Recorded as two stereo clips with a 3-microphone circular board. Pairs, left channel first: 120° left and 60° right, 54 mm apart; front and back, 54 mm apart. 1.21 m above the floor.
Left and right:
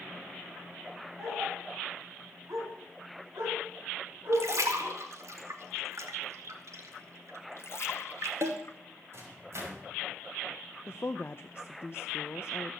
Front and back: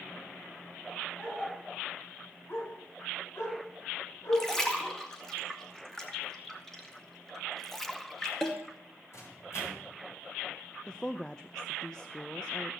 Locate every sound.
1.2 s a dog barking: 55° right, 4.5 m; by 5.0 s 15° right, 6.5 m
4.3 s a splash: 80° right, 2.5 m
7.6 s a splash: 85° left, 1.2 m
9.1 s a microwave: 30° right, 5.5 m
10.9 s a woman speaking: 75° left, 0.6 m